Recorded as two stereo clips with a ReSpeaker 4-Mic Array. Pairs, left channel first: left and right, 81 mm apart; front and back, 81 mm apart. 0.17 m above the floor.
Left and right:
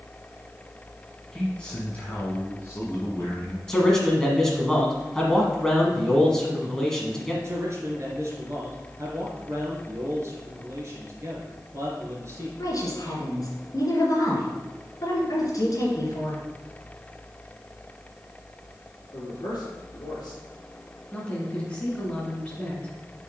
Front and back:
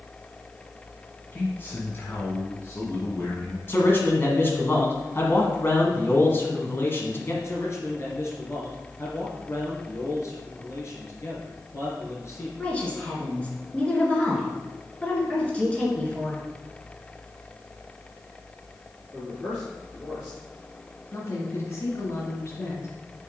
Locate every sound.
1.3 s a man speaking: 20° left, 1.2 m; by 3.6 s 50° left, 2.0 m
3.7 s a man speaking: 15° left, 1.5 m
7.4 s a man speaking: 45° right, 2.5 m
12.6 s a woman speaking: 70° left, 2.5 m
19.1 s a man speaking: 80° left, 3 m
21.1 s a woman speaking: 25° left, 2 m